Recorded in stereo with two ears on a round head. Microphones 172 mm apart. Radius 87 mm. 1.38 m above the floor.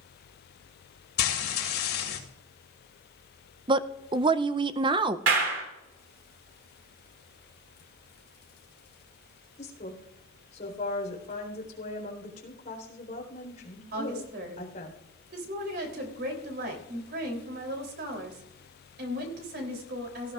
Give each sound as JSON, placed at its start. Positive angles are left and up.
{"t": 1.2, "sound": "frying", "side_deg": 80, "distance_m": 2.5}
{"t": 3.7, "sound": "a woman speaking", "side_deg": -25, "distance_m": 0.5}
{"t": 5.3, "sound": "a clap", "side_deg": -70, "distance_m": 3.5}
{"t": 9.6, "sound": "a woman speaking", "side_deg": 35, "distance_m": 4.0}
{"t": 13.9, "sound": "a woman speaking", "side_deg": -55, "distance_m": 3.5}